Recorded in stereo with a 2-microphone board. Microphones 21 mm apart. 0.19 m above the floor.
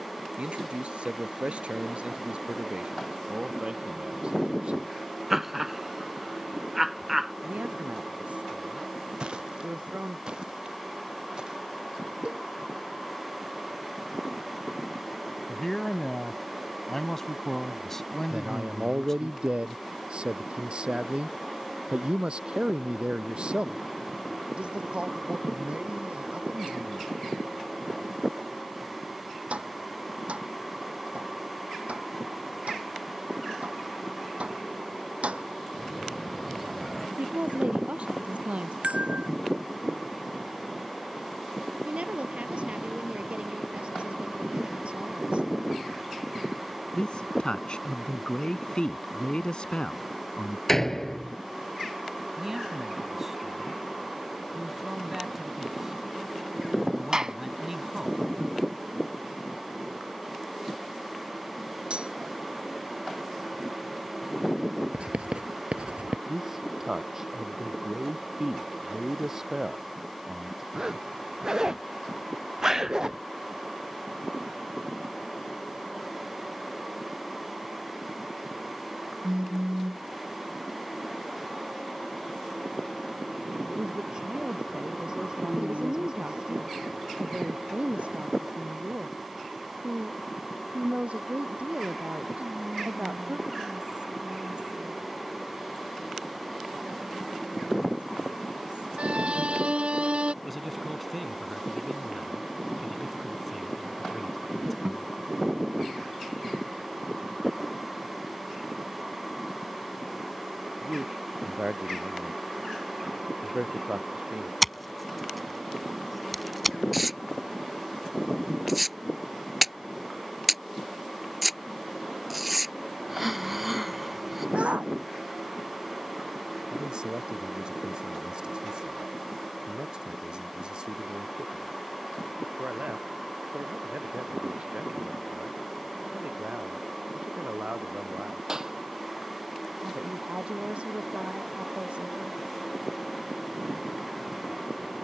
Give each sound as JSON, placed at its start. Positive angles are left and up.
{"t": 0.4, "sound": "a man speaking", "side_deg": -70}
{"t": 3.3, "sound": "a man speaking", "side_deg": -55}
{"t": 5.3, "sound": "laughter", "side_deg": -15}
{"t": 7.4, "sound": "a man speaking", "side_deg": -80}
{"t": 9.2, "sound": "footsteps", "side_deg": -50}
{"t": 12.2, "sound": "a cowbell", "side_deg": -45}
{"t": 15.5, "sound": "a man speaking", "side_deg": 20}
{"t": 18.3, "sound": "a man speaking", "side_deg": -55}
{"t": 24.5, "sound": "a man speaking", "side_deg": -60}
{"t": 29.5, "sound": "tapping", "side_deg": -80}
{"t": 35.7, "sound": "a bird", "side_deg": 0}
{"t": 37.2, "sound": "a woman speaking", "side_deg": -75}
{"t": 38.8, "sound": "a bell", "side_deg": -80}
{"t": 41.8, "sound": "a woman speaking", "side_deg": -70}
{"t": 47.0, "sound": "a man speaking", "side_deg": 50}
{"t": 50.7, "sound": "a door slam", "side_deg": 15}
{"t": 52.4, "sound": "a man speaking", "side_deg": -20}
{"t": 57.1, "sound": "a gunshot", "side_deg": -35}
{"t": 61.9, "sound": "cutlery clinking", "side_deg": -55}
{"t": 64.9, "sound": "writing", "side_deg": -70}
{"t": 66.3, "sound": "a man speaking", "side_deg": -20}
{"t": 70.7, "sound": "a zipper", "side_deg": -30}
{"t": 72.6, "sound": "a gasp", "side_deg": -20}
{"t": 79.2, "sound": "a phone buzzing", "side_deg": -45}
{"t": 83.7, "sound": "a woman speaking", "side_deg": -40}
{"t": 85.6, "sound": "a woman speaking", "side_deg": -80}
{"t": 92.4, "sound": "whispering", "side_deg": -55}
{"t": 99.0, "sound": "a violin", "side_deg": -65}
{"t": 100.4, "sound": "a man speaking", "side_deg": 5}
{"t": 104.8, "sound": "a guitar", "side_deg": -30}
{"t": 110.8, "sound": "a man speaking", "side_deg": -50}
{"t": 114.6, "sound": "scissors", "side_deg": 0}
{"t": 116.9, "sound": "tearing paper", "side_deg": -5}
{"t": 123.1, "sound": "breathing", "side_deg": -5}
{"t": 124.5, "sound": "a shout", "side_deg": -80}
{"t": 126.7, "sound": "a man speaking", "side_deg": -40}
{"t": 132.6, "sound": "a man speaking", "side_deg": -75}
{"t": 138.5, "sound": "a clap", "side_deg": -30}
{"t": 139.8, "sound": "a woman speaking", "side_deg": -65}